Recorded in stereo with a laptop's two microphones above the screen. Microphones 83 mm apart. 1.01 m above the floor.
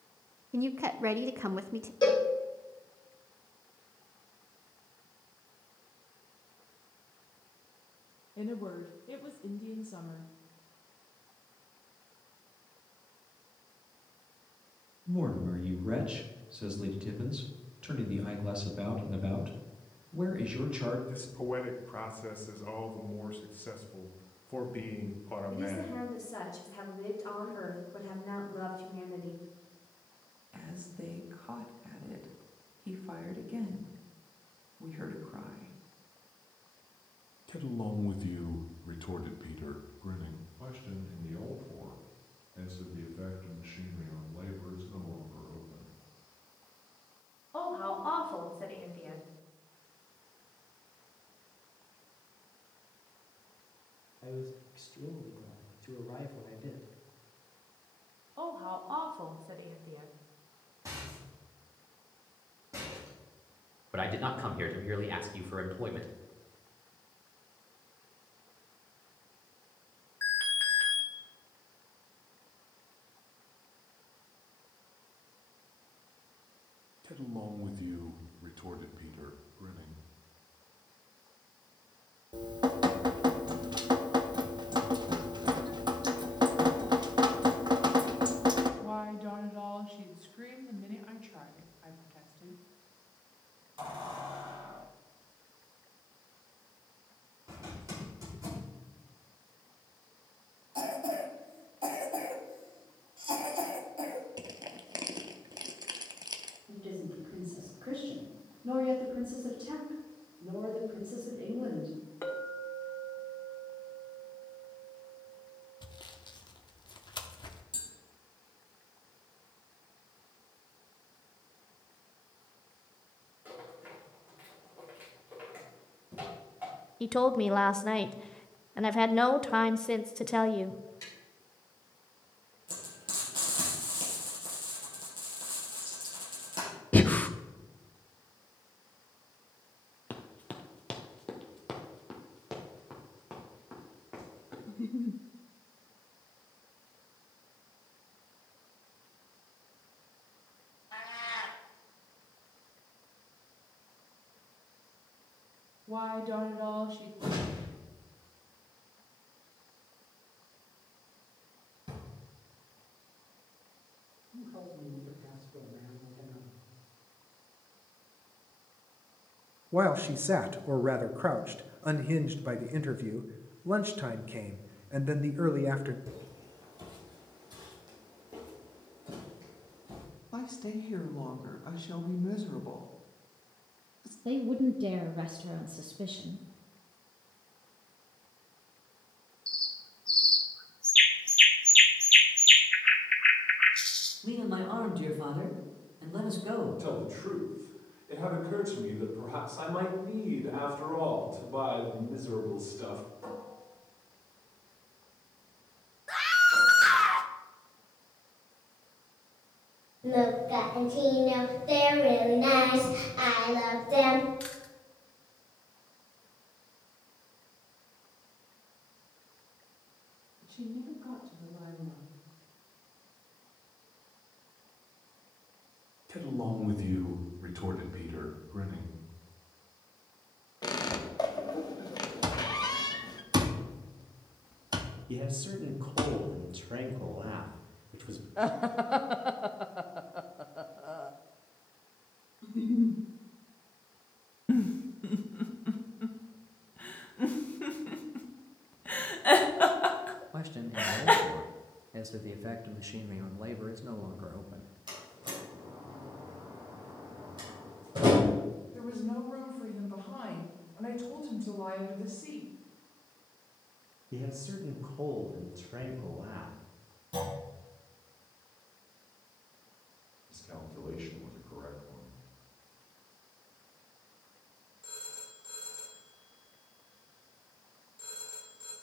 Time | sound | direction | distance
0.5 | a woman speaking | 30° right (ahead or behind) | 0.5 m
2.0 | a cowbell | 55° left (ahead or behind) | 1.7 m
8.4 | a woman speaking | 75° left (ahead or behind) | 0.6 m
15.1 | a man speaking | 10° right (ahead or behind) | 1.5 m
21.1 | a man speaking | 20° left (ahead or behind) | 1.0 m
25.5 | a woman speaking | 45° left (ahead or behind) | 2 m
30.5 | a woman speaking | 20° right (ahead or behind) | 2.0 m
37.5 | a man speaking | 75° left (ahead or behind) | 0.7 m
40.6 | a man speaking | 30° right (ahead or behind) | 1.9 m
47.5 | a woman speaking | 20° left (ahead or behind) | 1.9 m
54.2 | a man speaking | 45° left (ahead or behind) | 2.5 m
58.4 | a woman speaking | 55° right (ahead or behind) | 1.2 m
60.9 | a rattle | 40° right (ahead or behind) | 2.5 m
63.9 | a man speaking | 25° right (ahead or behind) | 1.7 m
70.2 | an alarm | 25° left (ahead or behind) | 1.3 m
77.0 | a man speaking | 60° right (ahead or behind) | 1.0 m
82.3 | dripping | 60° right (ahead or behind) | 0.6 m
88.8 | a woman speaking | 10° right (ahead or behind) | 1.9 m
91.6 | a squeak | 70° right (ahead or behind) | 2.5 m
97.5 | a zipper | 50° right (ahead or behind) | 4.5 m
100.8 | a cough | 80° right | 2 m
104.4 | crushing | 55° right (ahead or behind) | 0.6 m
106.7 | a woman speaking | 75° right (ahead or behind) | 2.5 m
112.2 | a clink | 30° left (ahead or behind) | 1.4 m
115.8 | sawing | 60° left (ahead or behind) | 0.8 m
117.7 | tapping | 65° right (ahead or behind) | 2 m
123.5 | a rattle | 20° right (ahead or behind) | 2.5 m
127.0 | a woman speaking | 10° left (ahead or behind) | 0.6 m
131.0 | tapping | 40° left (ahead or behind) | 2 m
132.7 | frying | 70° right (ahead or behind) | 3.5 m
136.9 | breathing | 20° left (ahead or behind) | 0.6 m
140.1 | running footsteps | 20° left (ahead or behind) | 1.0 m
144.7 | a giggle | 25° left (ahead or behind) | 0.5 m
150.9 | a cat meowing | 55° left (ahead or behind) | 2 m
155.9 | a woman speaking | 50° right (ahead or behind) | 1.7 m
157.2 | a whoosh | 85° right | 3.5 m
161.9 | a drawer | 80° right | 3 m
164.3 | a man speaking | 65° right (ahead or behind) | 3.5 m
169.7 | a man speaking | 25° right (ahead or behind) | 0.7 m
176.1 | footsteps | 40° right (ahead or behind) | 1.2 m
180.3 | a woman speaking | 55° left (ahead or behind) | 1.3 m
184.2 | a woman speaking | 80° right | 0.5 m
189.5 | a bird | 10° left (ahead or behind) | 0.7 m
194.2 | a man speaking | 70° right (ahead or behind) | 2 m
196.8 | a man speaking | 40° right (ahead or behind) | 3.5 m
203.2 | a cupboard door | 40° right (ahead or behind) | 4 m
206.1 | a scream | centre (ahead or behind) | 0.7 m
210.0 | singing | 60° right (ahead or behind) | 3.5 m
214.4 | chewing | 15° left (ahead or behind) | 1.6 m
220.4 | a woman speaking | 65° right (ahead or behind) | 3.5 m
226.1 | a man speaking | 40° right (ahead or behind) | 2 m
230.6 | a squeak | 50° left (ahead or behind) | 0.6 m
232.2 | an alarm clock | 55° right (ahead or behind) | 0.7 m
235.1 | a man speaking | 80° right | 1.2 m
238.4 | laughter | 10° right (ahead or behind) | 0.8 m
242.4 | a giggle | 25° left (ahead or behind) | 1.2 m
244.5 | a giggle | 20° left (ahead or behind) | 0.6 m
250.3 | a man speaking | 40° right (ahead or behind) | 0.6 m
254.9 | a door slam | 65° right (ahead or behind) | 3.5 m
258.7 | a woman speaking | 30° left (ahead or behind) | 2.5 m
264.1 | a man speaking | 40° right (ahead or behind) | 1.2 m
265.8 | a squeak | 80° right | 0.8 m
267.1 | a clunk | 75° right (ahead or behind) | 3.5 m
270.3 | a man speaking | 10° left (ahead or behind) | 2.5 m
274.8 | a phone ringing | 80° right | 2 m